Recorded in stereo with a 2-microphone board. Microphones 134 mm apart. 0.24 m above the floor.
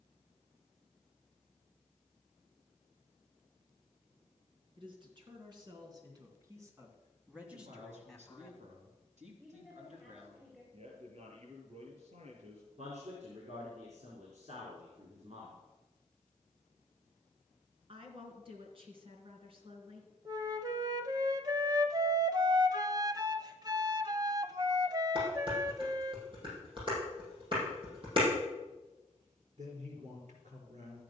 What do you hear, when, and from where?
4.8 s a man speaking: 40° right (ahead or behind), 4 m; by 8.5 s 15° left (ahead or behind), 2 m
7.5 s a man speaking: 65° right (ahead or behind), 3.5 m
9.4 s a woman speaking: 10° right (ahead or behind), 4 m
10.7 s a man speaking: 60° right (ahead or behind), 6 m
12.8 s a man speaking: 65° right (ahead or behind), 3.5 m
17.9 s a woman speaking: 45° right (ahead or behind), 3 m
20.2 s a flute: 30° right (ahead or behind), 0.9 m
25.1 s dishes clattering: 40° right (ahead or behind), 5.5 m
29.6 s a man speaking: 70° right (ahead or behind), 4 m